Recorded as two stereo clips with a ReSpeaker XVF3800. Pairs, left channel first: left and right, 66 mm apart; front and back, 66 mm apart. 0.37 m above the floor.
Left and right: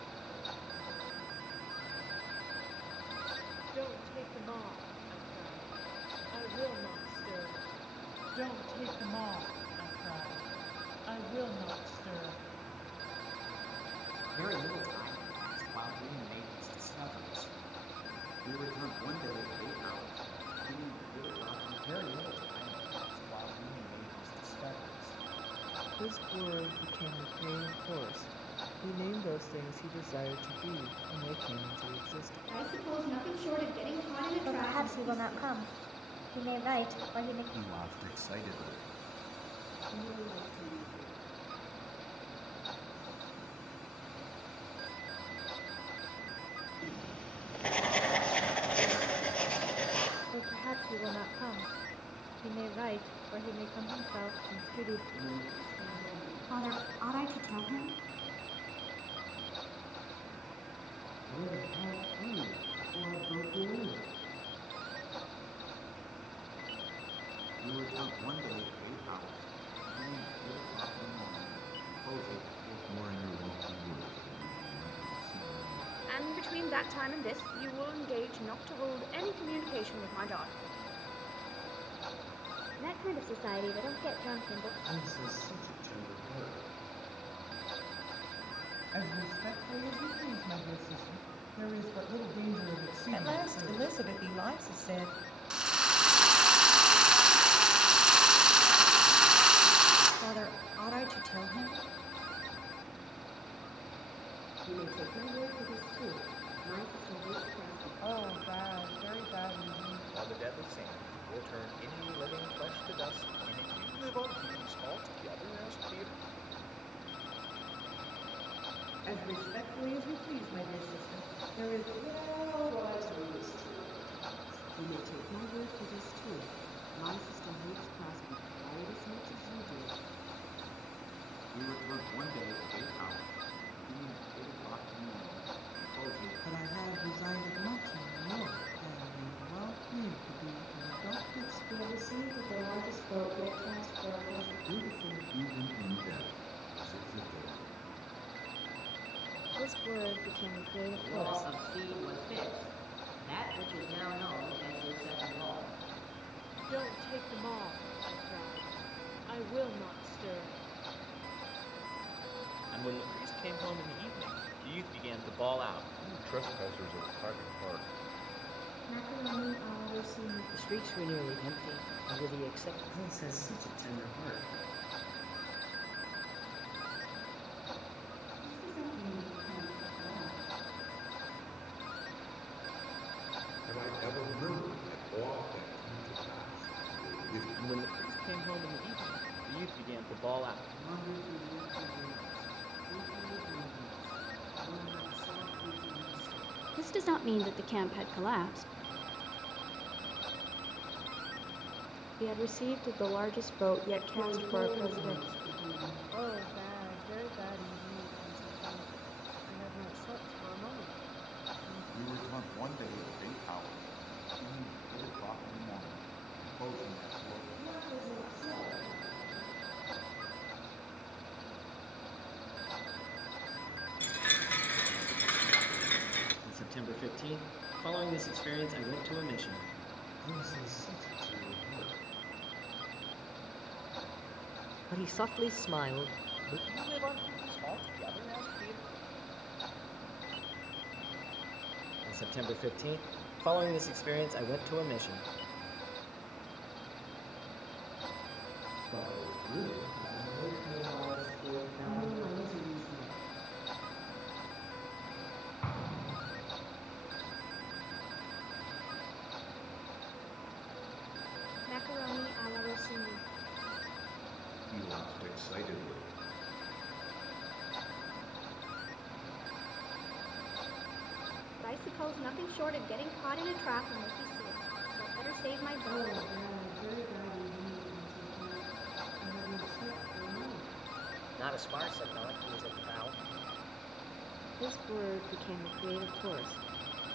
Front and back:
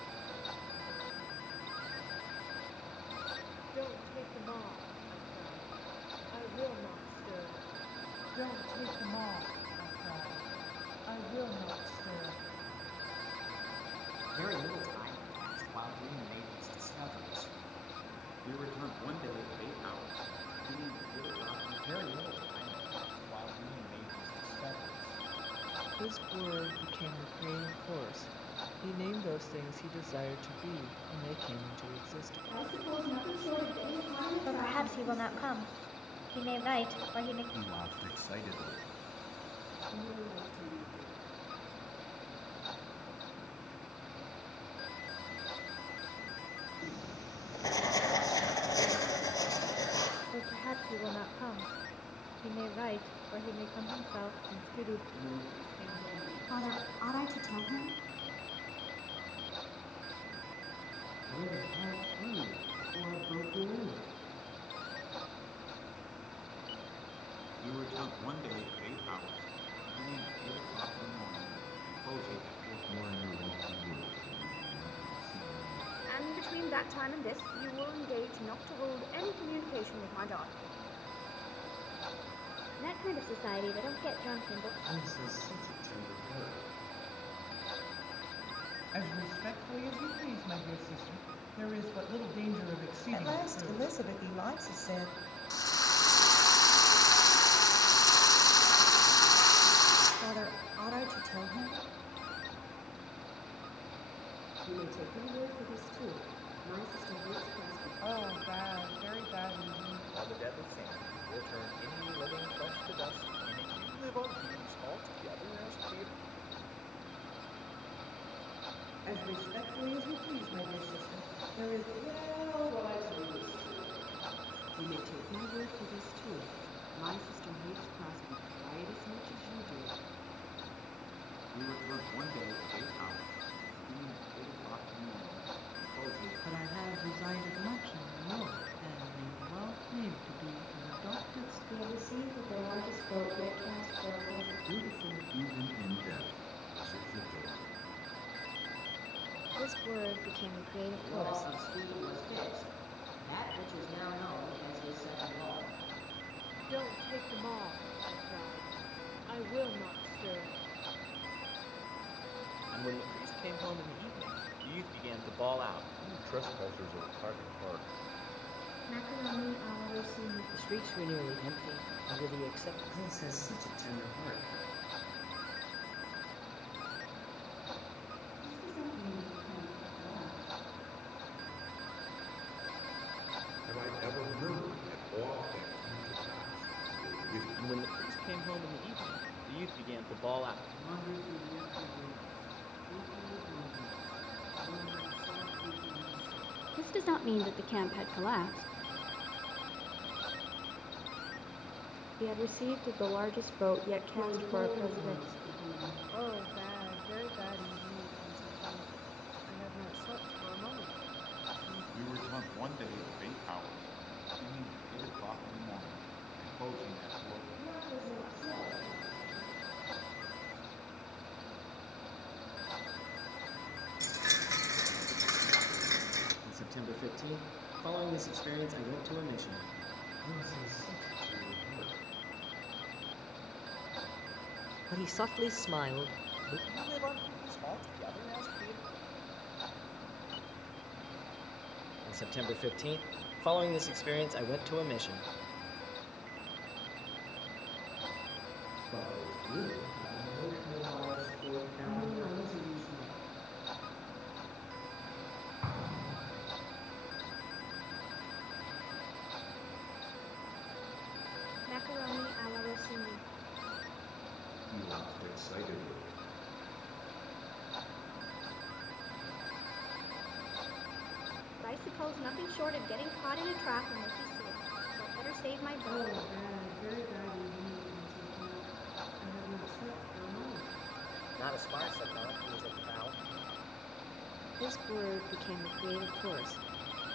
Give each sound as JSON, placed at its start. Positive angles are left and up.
{"t": 3.7, "sound": "a woman speaking", "azimuth_deg": -15, "distance_m": 1.7}
{"t": 8.4, "sound": "a woman speaking", "azimuth_deg": 0, "distance_m": 2.5}
{"t": 14.3, "sound": "a man speaking", "azimuth_deg": -135, "distance_m": 3.0}
{"t": 18.4, "sound": "a man speaking", "azimuth_deg": 65, "distance_m": 5.5}
{"t": 21.9, "sound": "a man speaking", "azimuth_deg": 65, "distance_m": 2.0}
{"t": 26.0, "sound": "a woman speaking", "azimuth_deg": 85, "distance_m": 1.1}
{"t": 32.5, "sound": "a woman speaking", "azimuth_deg": 0, "distance_m": 10.0}
{"t": 34.4, "sound": "a woman speaking", "azimuth_deg": -70, "distance_m": 2.0}
{"t": 37.5, "sound": "a man speaking", "azimuth_deg": -50, "distance_m": 2.0}
{"t": 39.9, "sound": "a woman speaking", "azimuth_deg": 135, "distance_m": 7.0}
{"t": 46.8, "sound": "writing", "azimuth_deg": 20, "distance_m": 3.5}
{"t": 50.3, "sound": "a woman speaking", "azimuth_deg": -40, "distance_m": 1.1}
{"t": 55.1, "sound": "a man speaking", "azimuth_deg": -70, "distance_m": 9.5}
{"t": 56.5, "sound": "a woman speaking", "azimuth_deg": -30, "distance_m": 3.5}
{"t": 61.3, "sound": "a man speaking", "azimuth_deg": 90, "distance_m": 3.0}
{"t": 67.6, "sound": "a man speaking", "azimuth_deg": -90, "distance_m": 4.0}
{"t": 72.9, "sound": "a man speaking", "azimuth_deg": 0, "distance_m": 4.0}
{"t": 76.1, "sound": "a woman speaking", "azimuth_deg": 10, "distance_m": 1.1}
{"t": 82.8, "sound": "a woman speaking", "azimuth_deg": -55, "distance_m": 1.0}
{"t": 84.8, "sound": "a man speaking", "azimuth_deg": -135, "distance_m": 7.0}
{"t": 88.9, "sound": "a woman speaking", "azimuth_deg": -90, "distance_m": 2.5}
{"t": 93.1, "sound": "a woman speaking", "azimuth_deg": -20, "distance_m": 2.5}
{"t": 95.5, "sound": "a drill", "azimuth_deg": -10, "distance_m": 3.5}
{"t": 100.2, "sound": "a woman speaking", "azimuth_deg": 170, "distance_m": 1.6}
{"t": 104.7, "sound": "a woman speaking", "azimuth_deg": -155, "distance_m": 4.5}
{"t": 108.0, "sound": "a woman speaking", "azimuth_deg": 70, "distance_m": 2.0}
{"t": 110.1, "sound": "a man speaking", "azimuth_deg": -25, "distance_m": 1.8}
{"t": 113.8, "sound": "a man speaking", "azimuth_deg": -165, "distance_m": 1.6}
{"t": 119.1, "sound": "a woman speaking", "azimuth_deg": 145, "distance_m": 8.0}
{"t": 121.9, "sound": "a woman speaking", "azimuth_deg": -60, "distance_m": 9.0}
{"t": 124.8, "sound": "a woman speaking", "azimuth_deg": 105, "distance_m": 3.0}
{"t": 131.5, "sound": "a man speaking", "azimuth_deg": 40, "distance_m": 4.0}
{"t": 136.4, "sound": "a woman speaking", "azimuth_deg": 105, "distance_m": 3.0}
{"t": 141.7, "sound": "a woman speaking", "azimuth_deg": -55, "distance_m": 9.5}
{"t": 144.7, "sound": "a man speaking", "azimuth_deg": -85, "distance_m": 4.5}
{"t": 149.6, "sound": "a woman speaking", "azimuth_deg": 85, "distance_m": 1.4}
{"t": 150.9, "sound": "a man speaking", "azimuth_deg": -25, "distance_m": 4.5}
{"t": 156.7, "sound": "a woman speaking", "azimuth_deg": -150, "distance_m": 0.8}
{"t": 162.7, "sound": "a man speaking", "azimuth_deg": -160, "distance_m": 1.3}
{"t": 166.0, "sound": "a man speaking", "azimuth_deg": -155, "distance_m": 1.3}
{"t": 168.9, "sound": "a woman speaking", "azimuth_deg": 70, "distance_m": 5.5}
{"t": 170.5, "sound": "a man speaking", "azimuth_deg": 40, "distance_m": 1.3}
{"t": 172.9, "sound": "a man speaking", "azimuth_deg": 40, "distance_m": 5.5}
{"t": 178.4, "sound": "a woman speaking", "azimuth_deg": -40, "distance_m": 9.0}
{"t": 183.7, "sound": "a man speaking", "azimuth_deg": 130, "distance_m": 8.0}
{"t": 187.6, "sound": "a man speaking", "azimuth_deg": -100, "distance_m": 1.0}
{"t": 190.6, "sound": "a man speaking", "azimuth_deg": -60, "distance_m": 5.5}
{"t": 196.8, "sound": "a woman speaking", "azimuth_deg": 5, "distance_m": 0.9}
{"t": 202.2, "sound": "a woman speaking", "azimuth_deg": 150, "distance_m": 1.0}
{"t": 204.2, "sound": "a woman speaking", "azimuth_deg": -170, "distance_m": 8.5}
{"t": 206.1, "sound": "a woman speaking", "azimuth_deg": -100, "distance_m": 1.3}
{"t": 211.9, "sound": "a man speaking", "azimuth_deg": 100, "distance_m": 3.0}
{"t": 217.6, "sound": "a woman speaking", "azimuth_deg": -85, "distance_m": 10.0}
{"t": 224.0, "sound": "a chime", "azimuth_deg": 150, "distance_m": 1.1}
{"t": 226.4, "sound": "a man speaking", "azimuth_deg": 165, "distance_m": 4.0}
{"t": 230.2, "sound": "a man speaking", "azimuth_deg": 125, "distance_m": 7.0}
{"t": 234.9, "sound": "a man speaking", "azimuth_deg": 105, "distance_m": 0.9}
{"t": 236.7, "sound": "a man speaking", "azimuth_deg": -30, "distance_m": 1.8}
{"t": 242.1, "sound": "a man speaking", "azimuth_deg": -100, "distance_m": 1.1}
{"t": 248.9, "sound": "a man speaking", "azimuth_deg": -90, "distance_m": 5.5}
{"t": 251.8, "sound": "a woman speaking", "azimuth_deg": -135, "distance_m": 3.5}
{"t": 255.6, "sound": "an explosion", "azimuth_deg": 145, "distance_m": 3.5}
{"t": 261.7, "sound": "a woman speaking", "azimuth_deg": 140, "distance_m": 1.0}
{"t": 264.7, "sound": "a man speaking", "azimuth_deg": 15, "distance_m": 7.0}
{"t": 271.6, "sound": "a woman speaking", "azimuth_deg": 45, "distance_m": 1.5}
{"t": 275.9, "sound": "a woman speaking", "azimuth_deg": -85, "distance_m": 5.0}
{"t": 281.4, "sound": "a man speaking", "azimuth_deg": -10, "distance_m": 1.6}
{"t": 284.6, "sound": "a woman speaking", "azimuth_deg": -70, "distance_m": 1.0}